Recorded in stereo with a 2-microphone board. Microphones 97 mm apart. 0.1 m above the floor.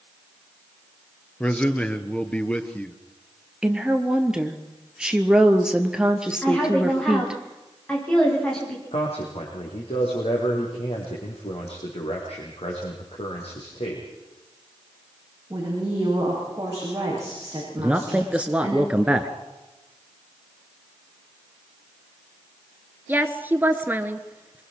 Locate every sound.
1.4 s a man speaking: 10° left (ahead or behind), 1.5 m
3.6 s a woman speaking: 10° right (ahead or behind), 1.9 m
6.4 s a woman speaking: 10° left (ahead or behind), 9.5 m
8.9 s a man speaking: 75° left (ahead or behind), 5 m
15.5 s a woman speaking: 30° right (ahead or behind), 7 m
17.8 s a man speaking: 10° right (ahead or behind), 1.1 m
23.1 s a woman speaking: 20° right (ahead or behind), 1.4 m